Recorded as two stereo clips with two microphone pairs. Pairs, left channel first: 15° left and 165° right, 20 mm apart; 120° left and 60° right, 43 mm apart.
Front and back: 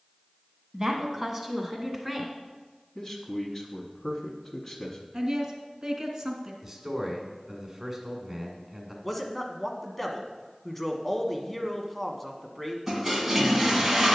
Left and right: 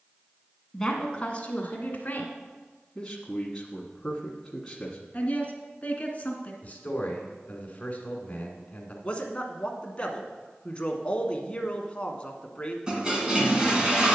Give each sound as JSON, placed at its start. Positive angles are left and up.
{"t": 0.7, "sound": "a woman speaking", "azimuth_deg": 170, "distance_m": 1.3}
{"t": 3.0, "sound": "a man speaking", "azimuth_deg": 70, "distance_m": 1.0}
{"t": 5.1, "sound": "a woman speaking", "azimuth_deg": 155, "distance_m": 1.6}
{"t": 6.6, "sound": "a man speaking", "azimuth_deg": 140, "distance_m": 1.6}
{"t": 9.0, "sound": "a man speaking", "azimuth_deg": 90, "distance_m": 1.1}
{"t": 12.9, "sound": "a toilet flushing", "azimuth_deg": -100, "distance_m": 1.7}